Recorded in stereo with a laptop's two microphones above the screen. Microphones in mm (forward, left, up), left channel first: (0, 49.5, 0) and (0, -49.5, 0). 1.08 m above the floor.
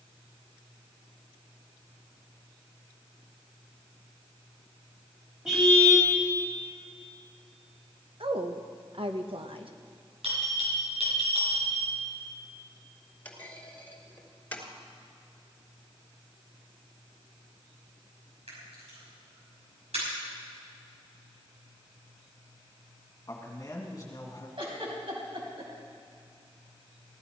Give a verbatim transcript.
"Oh," I replied. Our command is now heard.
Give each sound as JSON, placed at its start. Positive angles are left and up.
{"t": 5.5, "sound": "a car horn", "side_deg": -5, "distance_m": 3.5}
{"t": 8.2, "sound": "a woman speaking", "side_deg": -60, "distance_m": 1.1}
{"t": 10.2, "sound": "a bell", "side_deg": -70, "distance_m": 5.0}
{"t": 13.2, "sound": "a clunk", "side_deg": 15, "distance_m": 2.5}
{"t": 18.5, "sound": "a camera shutter", "side_deg": -85, "distance_m": 6.0}
{"t": 23.3, "sound": "a man speaking", "side_deg": 35, "distance_m": 1.9}
{"t": 24.6, "sound": "a giggle", "side_deg": -60, "distance_m": 3.5}